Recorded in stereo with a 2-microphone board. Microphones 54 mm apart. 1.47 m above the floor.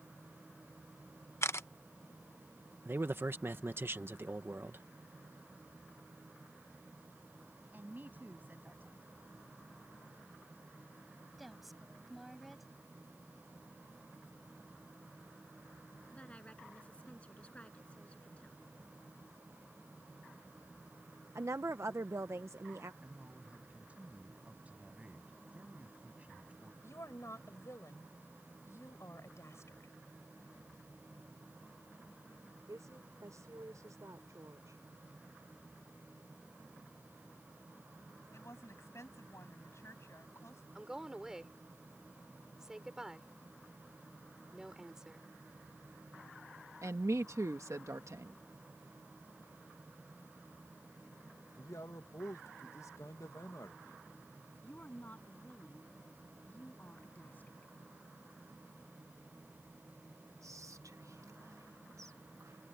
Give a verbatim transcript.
They were the first mathematicians of the old world. And me too, said D'Artagnan. Don't scold, Margaret. But I reckon Missus Spencer described it so as you can tell. A number of other buildings in the African. You are not a villain. You are a dastard. Is it as serious as that, George? It was an expensive one in the churchyard close to... I'm going away. Say goodbye. No answer. And me too, said D'Artagnan. We are opposed to this kind of anarchy. You are not a villain. You are a dastard.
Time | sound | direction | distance
1.4 | a camera shutter | 55° left (ahead or behind) | ?
2.9 | a man speaking | 45° right (ahead or behind) | ?
7.7 | a woman speaking | 35° right (ahead or behind) | ?
11.4 | a woman speaking | centre (ahead or behind) | ?
16.1 | a woman speaking | 25° left (ahead or behind) | ?
21.4 | a woman speaking | 60° right (ahead or behind) | ?
23.0 | a man speaking | 30° right (ahead or behind) | ?
26.8 | a woman speaking | 65° left (ahead or behind) | ?
32.7 | a woman speaking | 85° right | ?
38.3 | a woman speaking | 60° left (ahead or behind) | ?
40.8 | a woman speaking | 10° right (ahead or behind) | ?
46.8 | a woman speaking | 75° right (ahead or behind) | ?
51.6 | a man speaking | 75° left (ahead or behind) | ?
54.6 | a woman speaking | 35° left (ahead or behind) | ?
60.4 | whispering | 80° right | ?